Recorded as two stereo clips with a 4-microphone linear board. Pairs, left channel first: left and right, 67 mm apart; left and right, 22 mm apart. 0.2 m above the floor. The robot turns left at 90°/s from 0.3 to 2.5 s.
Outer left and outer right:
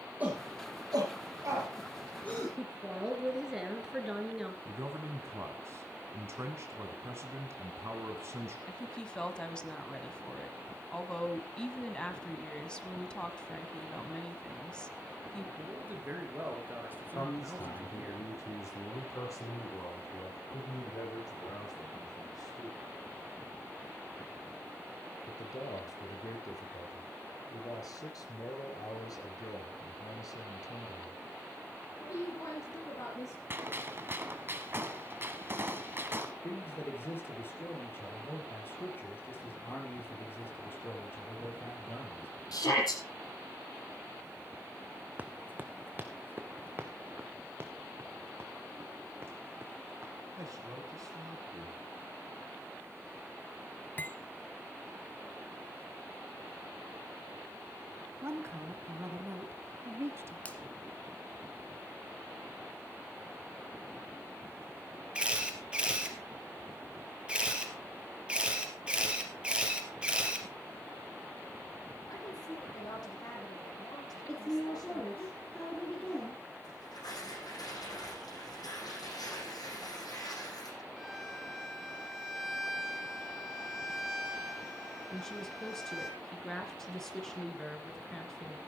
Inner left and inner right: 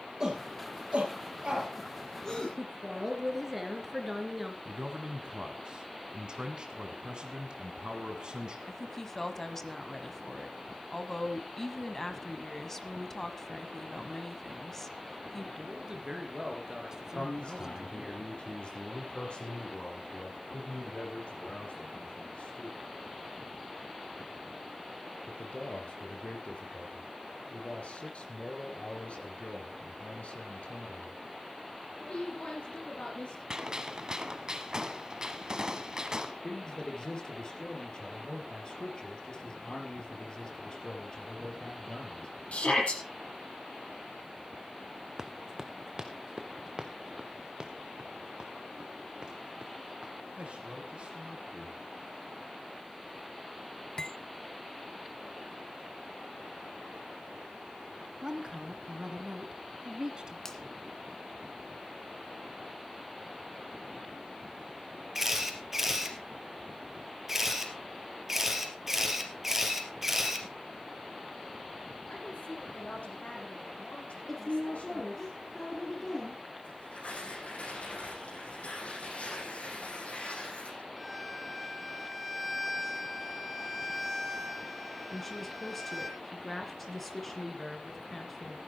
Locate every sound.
0.2 s a shout: 25° right (ahead or behind), 7 m; by 2.5 s 40° left (ahead or behind), 7 m
2.6 s a woman speaking: 10° right (ahead or behind), 3 m
4.7 s a man speaking: 45° right (ahead or behind), 2 m
8.7 s a woman speaking: 15° left (ahead or behind), 1.4 m
15.6 s a man speaking: 30° right (ahead or behind), 3 m
17.1 s a man speaking: 55° left (ahead or behind), 6.5 m
20.5 s a man speaking: 75° left (ahead or behind), 8.5 m
25.3 s a man speaking: 65° left (ahead or behind), 3 m
32.0 s a woman speaking: 60° left (ahead or behind), 3 m
33.5 s a gunshot: 35° right (ahead or behind), 1.5 m
36.4 s a man speaking: 35° left (ahead or behind), 4 m
42.5 s a shout: 80° left, 8 m
45.2 s running footsteps: 25° right (ahead or behind), 0.9 m; by 50.1 s 40° right (ahead or behind), 3.5 m
50.3 s a man speaking: 55° right (ahead or behind), 4.5 m
54.0 s cutlery clinking: 30° left (ahead or behind), 0.6 m
58.2 s a woman speaking: 40° right (ahead or behind), 1.6 m
60.5 s a finger snap: 25° left (ahead or behind), 1.7 m
65.2 s a camera shutter: 15° right (ahead or behind), 3 m
72.1 s a woman speaking: 80° left, 10 m
74.3 s a woman speaking: 25° left (ahead or behind), 3.5 m
76.6 s tearing paper: 85° left, 9.5 m
81.0 s a violin: 5° right (ahead or behind), 4.5 m
85.1 s a woman speaking: 10° left (ahead or behind), 3 m